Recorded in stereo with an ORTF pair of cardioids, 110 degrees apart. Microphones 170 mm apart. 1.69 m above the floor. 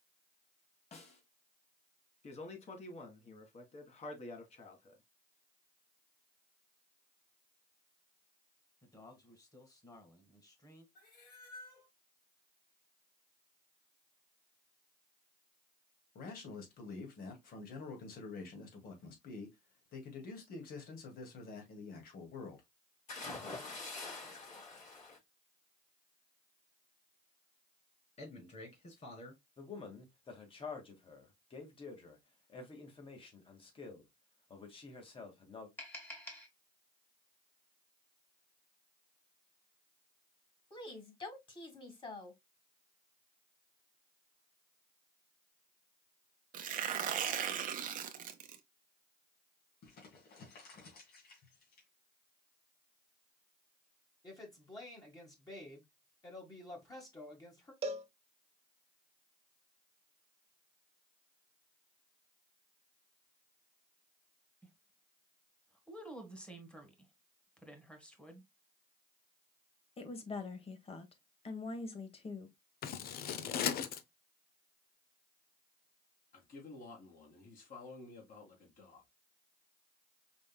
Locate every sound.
0.9 s a snare drum: 40° left, 1.6 m
2.2 s a man speaking: 40° left, 1.8 m
8.8 s a man speaking: 20° left, 2.0 m
10.9 s a cat meowing: 65° left, 3 m
16.1 s a man speaking: 65° left, 2 m
23.1 s a splash: 50° left, 3.5 m
28.2 s a man speaking: 40° left, 4 m
29.6 s a man speaking: 30° left, 1.8 m
35.8 s tapping: 10° left, 1.6 m
40.7 s a woman speaking: 30° left, 2.5 m
46.5 s tearing paper: 50° right, 0.8 m
49.8 s crumpling: 65° left, 2.5 m
54.2 s a woman speaking: 20° left, 1.6 m
57.8 s a cowbell: 40° right, 1.4 m
64.6 s a woman speaking: 5° left, 1.6 m
70.0 s a woman speaking: 35° left, 1.3 m
72.8 s scissors: 65° left, 0.7 m
76.3 s a man speaking: 55° left, 3 m